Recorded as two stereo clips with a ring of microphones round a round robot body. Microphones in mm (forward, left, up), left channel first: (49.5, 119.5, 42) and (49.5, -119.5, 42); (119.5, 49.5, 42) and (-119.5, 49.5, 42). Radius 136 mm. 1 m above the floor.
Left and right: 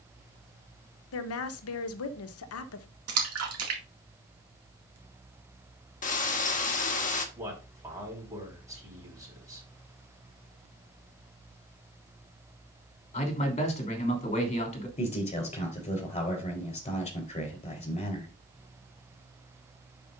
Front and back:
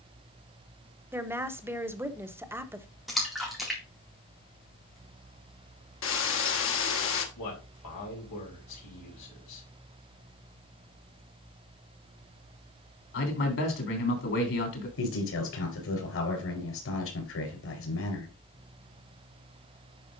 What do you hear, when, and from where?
1.1 s a woman speaking: 100° left, 1.0 m
3.1 s a splash: 90° right, 2 m
6.0 s frying: 35° left, 1.5 m
7.3 s a man speaking: 15° right, 5.5 m
13.1 s a man speaking: 30° left, 3 m
15.0 s a man speaking: 25° left, 4 m